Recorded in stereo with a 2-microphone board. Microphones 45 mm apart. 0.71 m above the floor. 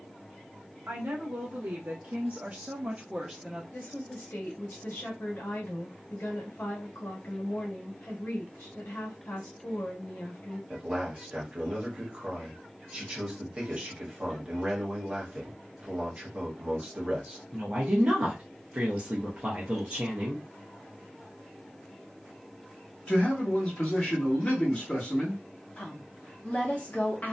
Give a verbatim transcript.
I never will believe that kings are so much worse than others. This was the state which the shepherd idle, begun at five o'clock in the morning, had reached at half past four in the afternoon. At last, after another good cry, she chose the biggest she could find and ran away laughing to launch her boat amongst the rest. No, I did not, fearlessly replied little Channing. To have in one's possession a living specimen. Um, let us go out.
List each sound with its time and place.
0.9 s a woman speaking: 55° right (ahead or behind), 1.4 m; by 3.6 s centre (ahead or behind), 0.6 m
3.7 s a woman speaking: 60° left (ahead or behind), 1.1 m
10.7 s a man speaking: 25° right (ahead or behind), 1.1 m
17.5 s a woman speaking: 30° right (ahead or behind), 0.7 m
23.1 s a man speaking: 30° left (ahead or behind), 1.0 m
25.8 s a woman speaking: 35° left (ahead or behind), 0.9 m